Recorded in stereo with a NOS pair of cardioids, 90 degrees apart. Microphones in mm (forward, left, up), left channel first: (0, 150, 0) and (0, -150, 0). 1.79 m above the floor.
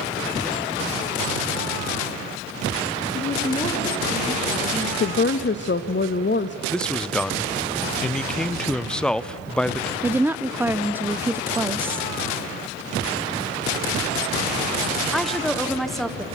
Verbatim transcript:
She burned herself more than once. This was done, and he came to himself by the... They did not require him to repeat it twice. I shall go over myself with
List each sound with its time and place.
3.1 s a woman speaking: 20° left, 4 m
5.0 s a woman speaking: 40° left, 0.5 m
6.7 s a man speaking: 5° left, 0.6 m
10.0 s a woman speaking: 5° right, 0.5 m
15.1 s a woman speaking: straight ahead, 1.4 m